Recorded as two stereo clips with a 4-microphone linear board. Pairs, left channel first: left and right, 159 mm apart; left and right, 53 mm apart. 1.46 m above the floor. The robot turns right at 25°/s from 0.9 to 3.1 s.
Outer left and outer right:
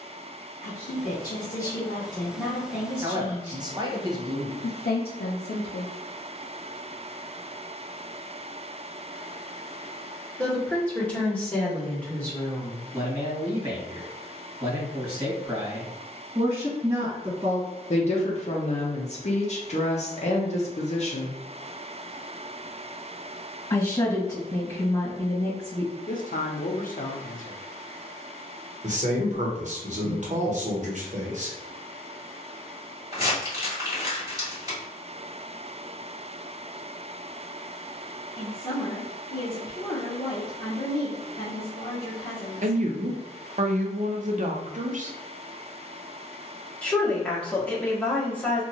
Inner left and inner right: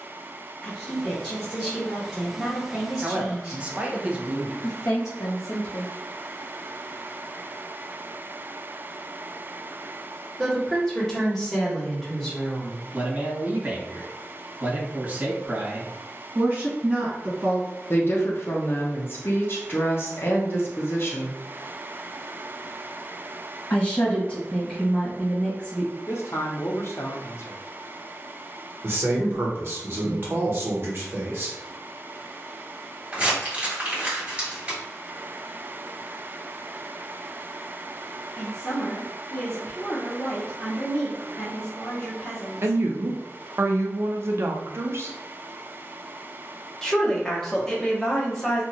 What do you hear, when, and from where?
0.6 s a woman speaking: 140° left, 1.5 m; by 3.7 s 165° right, 1.5 m
3.0 s a man speaking: 25° right (ahead or behind), 0.7 m
4.6 s a woman speaking: 80° left, 0.5 m
10.4 s a woman speaking: 10° left (ahead or behind), 1.3 m
12.9 s a man speaking: 30° right (ahead or behind), 1.8 m
16.4 s a woman speaking: 35° right (ahead or behind), 1.7 m
17.9 s a woman speaking: 45° left (ahead or behind), 0.6 m
23.7 s a woman speaking: 25° left (ahead or behind), 1.7 m
26.1 s a man speaking: 55° left (ahead or behind), 0.6 m
28.8 s a man speaking: 50° right (ahead or behind), 0.9 m
33.1 s crumpling: 25° right (ahead or behind), 1.9 m
38.4 s a woman speaking: 20° left (ahead or behind), 0.8 m
42.6 s a woman speaking: 50° right (ahead or behind), 0.5 m
46.8 s a woman speaking: 10° left (ahead or behind), 1.1 m